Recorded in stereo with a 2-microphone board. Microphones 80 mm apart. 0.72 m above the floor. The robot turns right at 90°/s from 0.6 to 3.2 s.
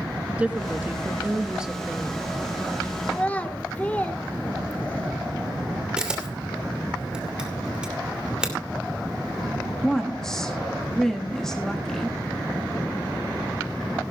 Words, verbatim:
Difficulty for no use of thing. Once, Rim is lucky.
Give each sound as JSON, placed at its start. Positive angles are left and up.
{"t": 0.3, "sound": "a woman speaking", "side_deg": -15, "distance_m": 1.0}
{"t": 3.1, "sound": "a child speaking", "side_deg": 5, "distance_m": 1.5}
{"t": 6.0, "sound": "a camera shutter", "side_deg": -10, "distance_m": 2.5}
{"t": 9.8, "sound": "a woman speaking", "side_deg": 5, "distance_m": 1.2}